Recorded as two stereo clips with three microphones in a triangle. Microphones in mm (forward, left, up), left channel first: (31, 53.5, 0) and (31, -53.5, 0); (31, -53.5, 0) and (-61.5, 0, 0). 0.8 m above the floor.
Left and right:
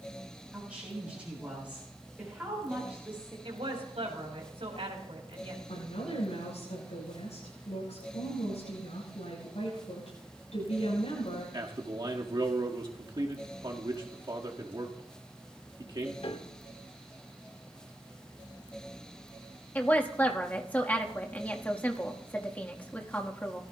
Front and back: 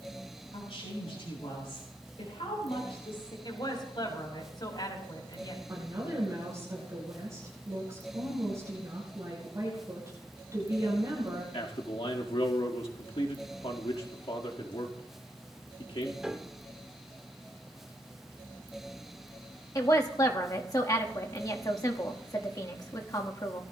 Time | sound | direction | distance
0.5 | a woman speaking | 10° right | 4 m
3.5 | a woman speaking | 70° right | 3.5 m
5.7 | a woman speaking | 90° left | 9 m
11.5 | a man speaking | 50° right | 1.6 m
16.2 | a piano | 70° left | 1.1 m
19.8 | a woman speaking | 20° left | 1.3 m